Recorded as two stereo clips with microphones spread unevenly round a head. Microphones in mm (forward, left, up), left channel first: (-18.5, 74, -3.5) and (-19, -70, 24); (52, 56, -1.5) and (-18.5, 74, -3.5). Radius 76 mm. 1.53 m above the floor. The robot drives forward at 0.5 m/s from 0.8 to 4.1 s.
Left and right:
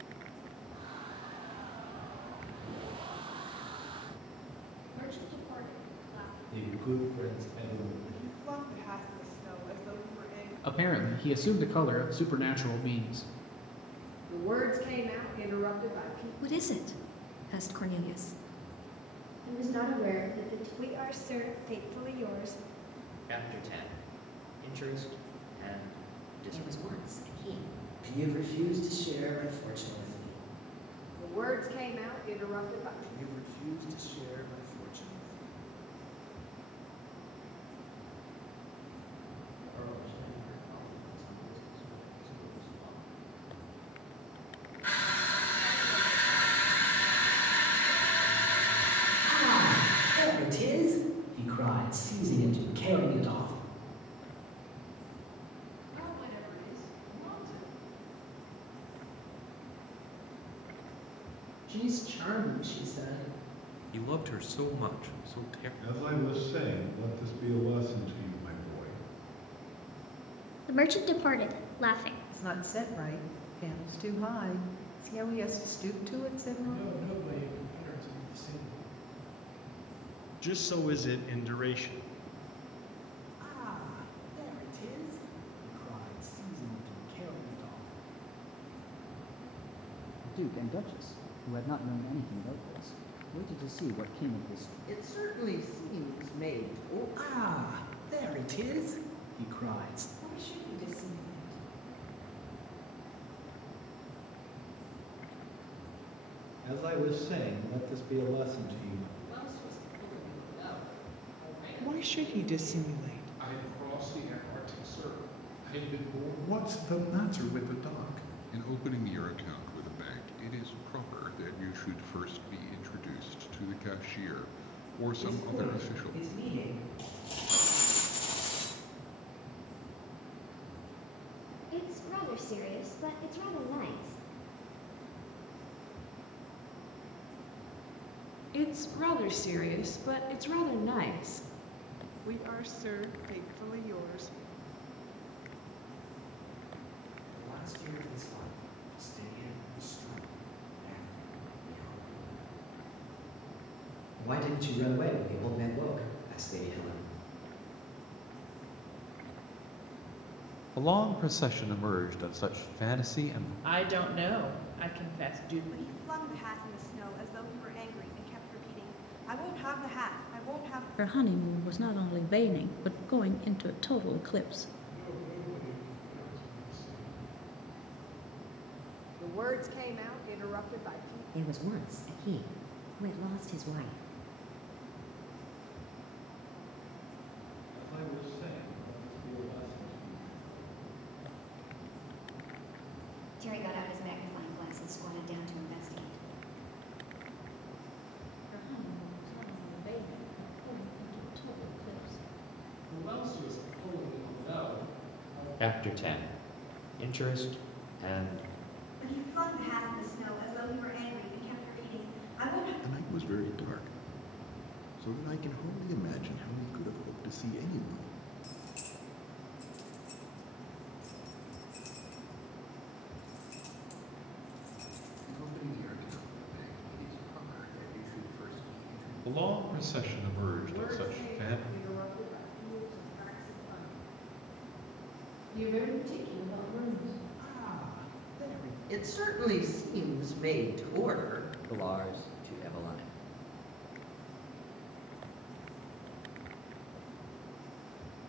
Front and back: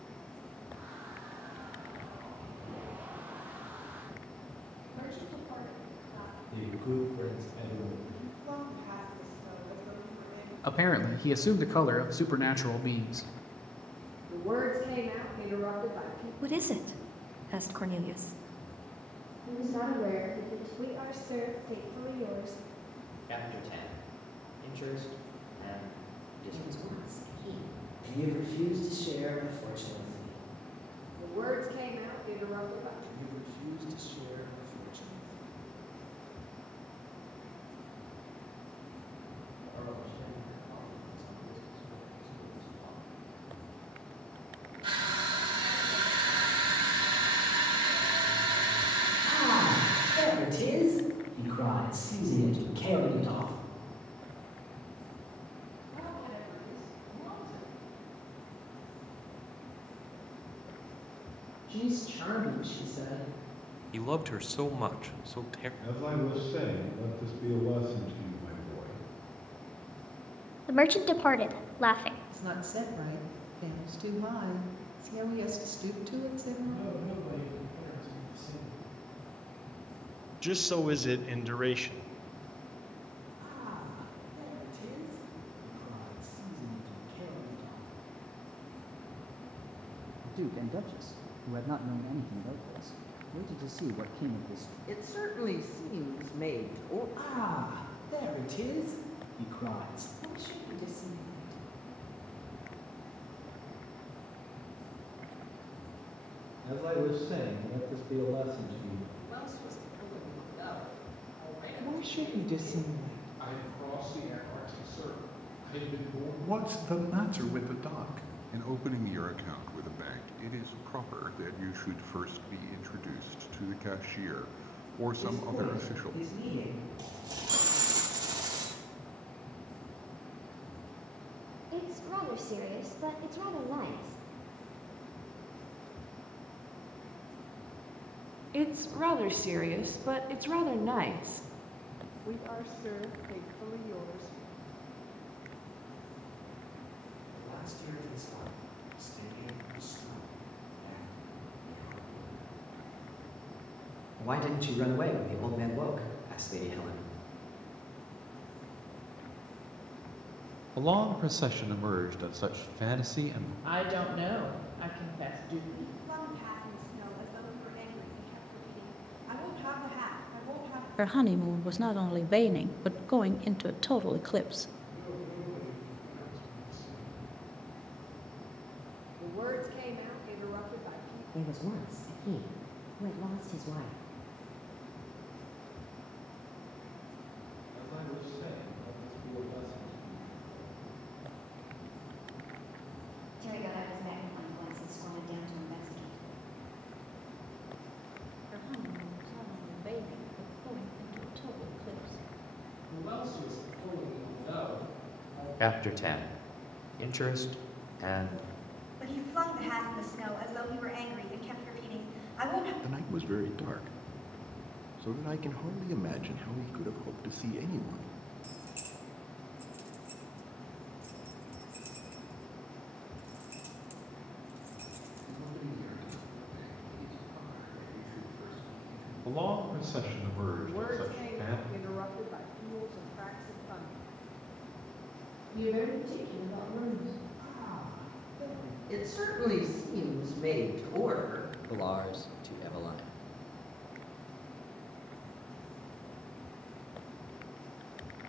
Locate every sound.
4.9 s a woman speaking: 45° right, 5 m
6.5 s a man speaking: 30° right, 5.5 m
8.1 s a woman speaking: 170° right, 3.5 m
10.6 s a man speaking: 30° left, 0.7 m
14.3 s a woman speaking: 125° right, 1.6 m
16.4 s a woman speaking: 100° left, 0.9 m
19.5 s a woman speaking: 95° right, 2 m
20.8 s a woman speaking: 125° right, 1.6 m
23.3 s a man speaking: 60° right, 2 m
26.5 s a woman speaking: 175° right, 2.5 m
28.0 s a man speaking: 55° right, 3.5 m
31.2 s a woman speaking: 175° left, 2 m
33.0 s a man speaking: 165° left, 2 m
39.6 s a man speaking: 25° right, 6.5 m
44.8 s crushing: 170° left, 1.7 m
49.2 s a man speaking: 55° right, 5.5 m
55.9 s a woman speaking: 75° right, 3.5 m
61.7 s a woman speaking: 60° right, 2 m
63.9 s a man speaking: 70° left, 0.9 m
65.8 s a man speaking: 95° right, 3 m
70.7 s a woman speaking: 55° left, 0.7 m
72.3 s a woman speaking: 170° left, 1.6 m
76.6 s a man speaking: 75° right, 4.5 m
80.4 s a man speaking: 80° left, 0.8 m
83.4 s a man speaking: 170° right, 2.5 m
90.2 s a man speaking: 140° left, 0.5 m
94.9 s a woman speaking: 50° left, 0.9 m
97.2 s a man speaking: 65° right, 1.4 m
100.2 s a woman speaking: 5° left, 4 m
106.6 s a man speaking: 130° right, 2.5 m
109.2 s a man speaking: 25° left, 4.5 m
111.8 s a woman speaking: 135° right, 0.9 m
113.4 s a man speaking: 60° right, 3 m
116.4 s a man speaking: 100° left, 1.7 m
118.5 s a man speaking: 110° left, 0.8 m
125.2 s a man speaking: 30° right, 6 m
127.0 s a dropped coin: 150° left, 1.9 m
131.7 s a woman speaking: 130° left, 1.0 m
138.5 s a woman speaking: 100° left, 0.9 m
142.2 s a woman speaking: 90° right, 0.8 m
147.2 s a man speaking: 20° right, 4 m
154.2 s a man speaking: 50° left, 2 m
160.8 s a man speaking: 160° left, 0.6 m
163.6 s a woman speaking: 140° right, 0.9 m
165.7 s a woman speaking: straight behind, 1.8 m
171.0 s a woman speaking: 75° left, 0.6 m
174.8 s a man speaking: 15° left, 6.5 m
179.2 s a woman speaking: 155° right, 1.1 m
181.3 s a woman speaking: 80° right, 0.6 m
187.7 s a man speaking: 10° left, 4.5 m
193.4 s a woman speaking: 135° right, 2.5 m
198.5 s a woman speaking: 95° left, 2.5 m
202.9 s a man speaking: 25° right, 3.5 m
205.6 s a man speaking: 30° left, 1.1 m
209.0 s a woman speaking: 75° left, 7 m
212.8 s a man speaking: 95° left, 0.9 m
218.4 s keys jangling: 105° left, 1.8 m
225.3 s a man speaking: 160° right, 3 m
229.2 s a man speaking: 115° right, 1.6 m
230.6 s a woman speaking: 55° left, 1.3 m
235.5 s a woman speaking: 40° right, 5.5 m
237.4 s a man speaking: 130° right, 1.9 m
238.9 s a woman speaking: 100° right, 2 m
241.7 s a man speaking: 10° left, 1.1 m